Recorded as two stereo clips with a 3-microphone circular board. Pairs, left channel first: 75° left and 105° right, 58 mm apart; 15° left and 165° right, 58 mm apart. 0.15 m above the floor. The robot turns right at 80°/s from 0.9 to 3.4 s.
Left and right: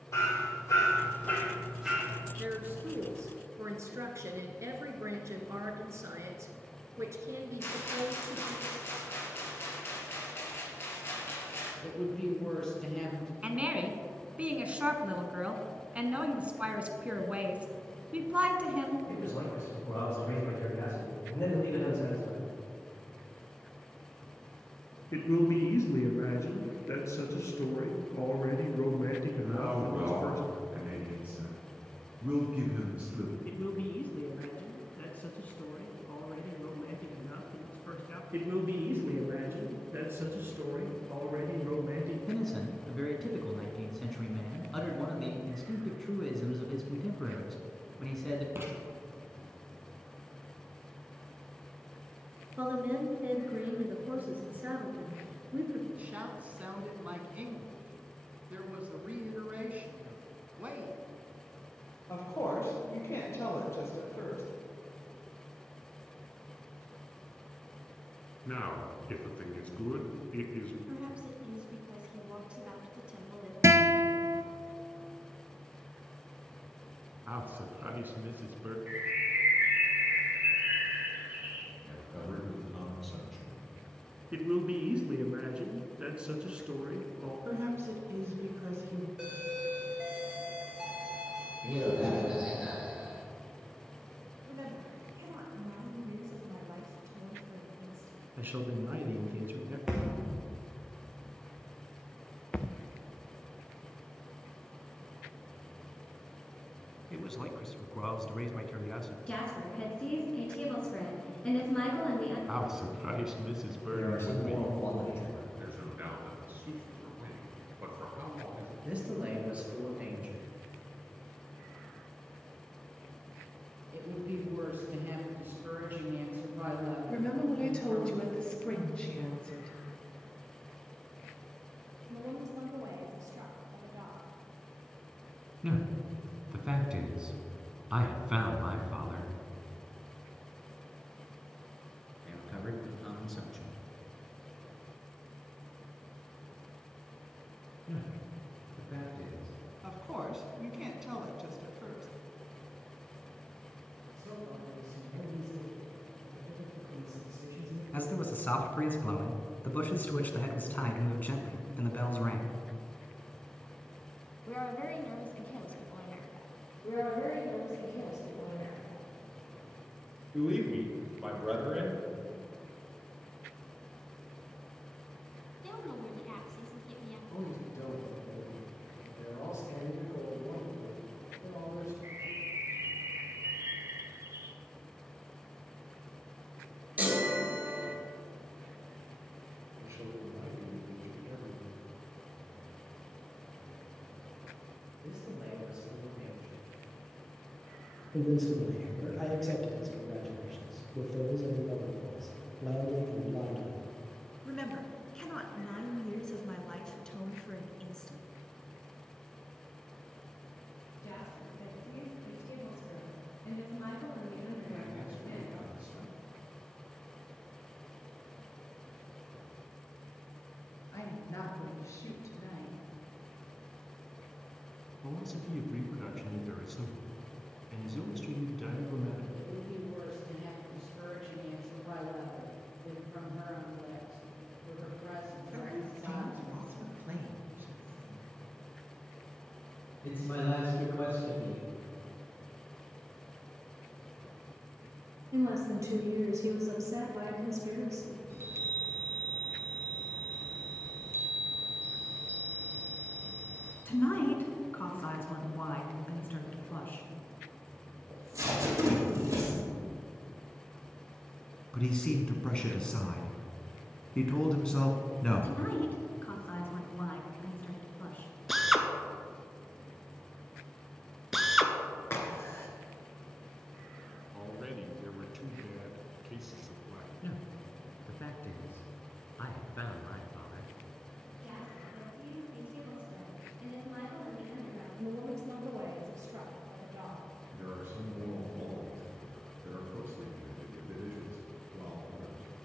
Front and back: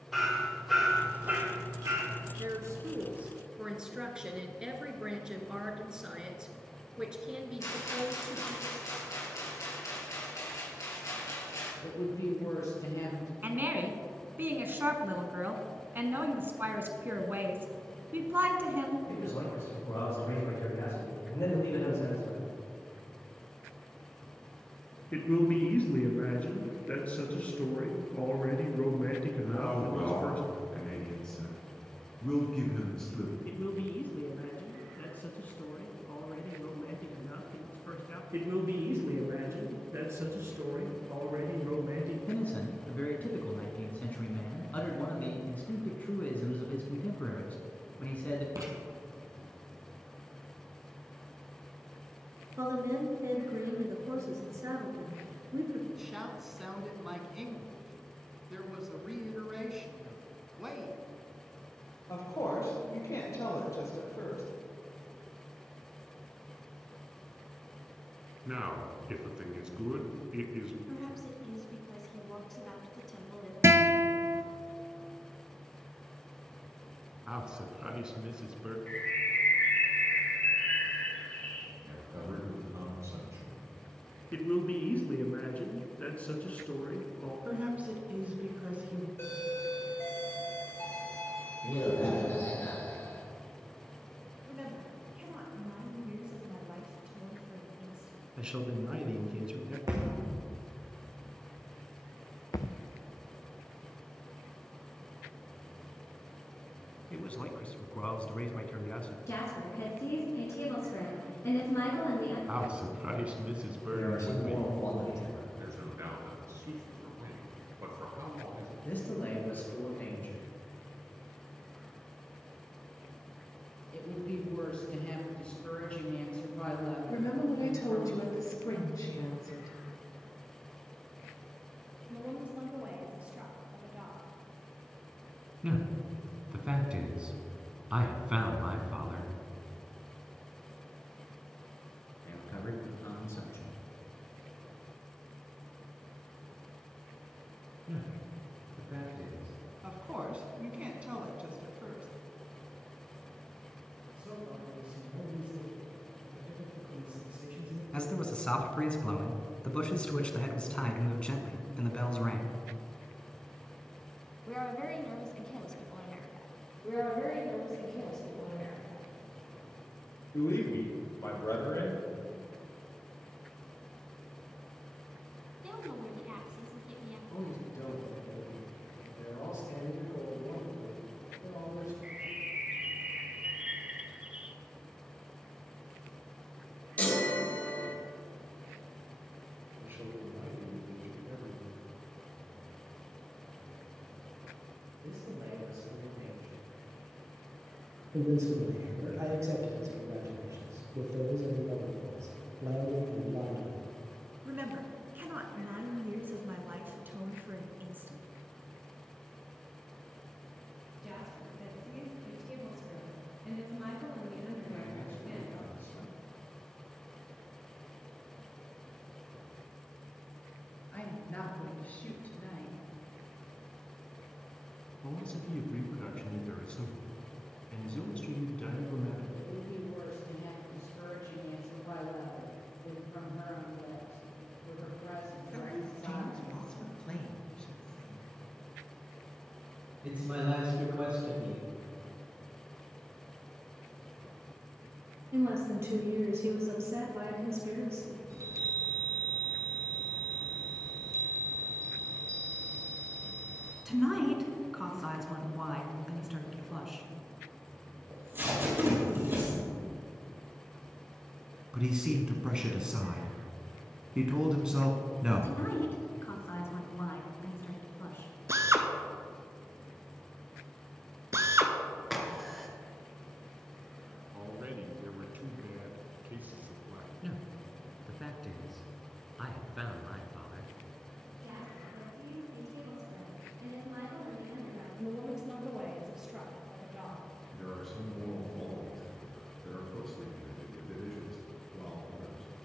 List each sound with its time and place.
0.1 s hammering: 105° left, 3.5 m; by 2.1 s 160° right, 3.5 m
2.4 s a woman speaking: 175° right, 1.7 m; by 8.6 s 90° right, 1.7 m
7.6 s a rattle: 35° left, 3.5 m
11.8 s a woman speaking: 5° right, 3.5 m
13.4 s a woman speaking: 155° right, 1.2 m
19.1 s a man speaking: 25° left, 5 m
25.1 s a man speaking: 75° left, 2 m
29.4 s a man speaking: 60° right, 1.9 m
33.5 s a man speaking: 40° left, 1.2 m
38.3 s a man speaking: 140° right, 2.5 m
42.3 s a man speaking: 10° right, 1.3 m
48.5 s writing: 150° right, 1.9 m
52.6 s a woman speaking: 155° right, 1.9 m
55.9 s a woman speaking: 90° right, 1.4 m
62.1 s a woman speaking: 35° left, 4 m
68.5 s a man speaking: 125° left, 1.6 m
70.9 s a woman speaking: 70° right, 1.6 m
73.6 s a guitar: 130° right, 0.7 m
77.3 s a man speaking: 100° right, 1.5 m
78.9 s a bird: 50° right, 4.5 m
81.8 s a man speaking: 165° left, 4 m
84.3 s a man speaking: 40° right, 1.7 m
87.5 s a woman speaking: 115° right, 2 m
89.2 s a doorbell: 30° right, 3 m
94.5 s a woman speaking: 95° right, 3.5 m
98.4 s a man speaking: 100° right, 1.3 m
99.9 s a thud: 170° left, 3 m
102.5 s a thud: 5° left, 0.8 m
107.1 s a man speaking: straight ahead, 1.0 m
109.3 s a woman speaking: 5° left, 1.9 m
112.5 s a man speaking: 165° right, 1.0 m
113.9 s a man speaking: 35° left, 3.5 m
115.6 s a man speaking: 150° right, 2.5 m
118.8 s a man speaking: 40° right, 3.5 m
123.9 s a woman speaking: 55° right, 3.5 m
127.1 s a woman speaking: 5° left, 2.5 m
132.1 s a woman speaking: 100° right, 2.5 m
135.6 s a man speaking: 140° right, 1.4 m
142.2 s a man speaking: 10° right, 2.5 m
147.9 s a man speaking: 145° left, 2 m
149.8 s a woman speaking: 175° right, 1.3 m
154.1 s a man speaking: 105° right, 3.5 m
157.9 s a man speaking: 65° left, 1.3 m
164.5 s a woman speaking: 75° left, 1.1 m
166.8 s a woman speaking: 90° left, 3 m
170.3 s a man speaking: 25° right, 3 m
175.6 s a woman speaking: 150° left, 1.3 m
177.3 s a man speaking: 45° left, 5 m
182.0 s a bird: 100° right, 0.9 m
187.0 s a chime: 50° right, 1.7 m
189.8 s a man speaking: 125° right, 3 m
195.0 s a man speaking: straight behind, 3 m
198.1 s a man speaking: 160° left, 3 m
204.4 s a woman speaking: 150° left, 1.5 m
211.0 s a woman speaking: 110° left, 3.5 m
214.6 s a man speaking: 35° right, 5 m
220.9 s a woman speaking: 70° left, 2.5 m
225.0 s a man speaking: 10° right, 1.7 m
229.3 s a woman speaking: 20° right, 4.5 m
235.5 s a woman speaking: 60° right, 3 m
240.0 s a man speaking: 125° left, 4.5 m
245.3 s a woman speaking: 125° right, 3 m
248.3 s a chime: 140° right, 1.8 m
253.8 s a woman speaking: 110° left, 2.0 m
258.1 s tape being pulled: 120° right, 5 m
261.7 s a man speaking: 130° left, 1.1 m
265.4 s a woman speaking: 35° left, 2 m
268.5 s a drill: 170° left, 0.9 m
272.1 s a crack: 105° left, 2.0 m
274.3 s a man speaking: 175° left, 1.2 m
277.2 s a man speaking: 105° left, 1.4 m
281.4 s a woman speaking: 170° right, 4.5 m
285.0 s a woman speaking: 85° right, 3 m
287.5 s a man speaking: 70° right, 2 m